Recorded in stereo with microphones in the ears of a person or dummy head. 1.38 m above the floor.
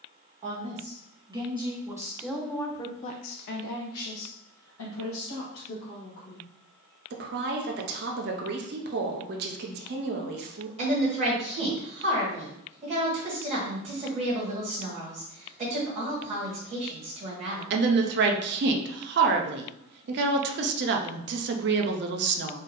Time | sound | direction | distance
0.4 | a woman speaking | 30° right (ahead or behind) | 1.4 m
7.1 | a woman speaking | 50° right (ahead or behind) | 0.6 m
10.8 | a woman speaking | 30° right (ahead or behind) | 1.6 m
17.7 | a woman speaking | 55° right (ahead or behind) | 0.6 m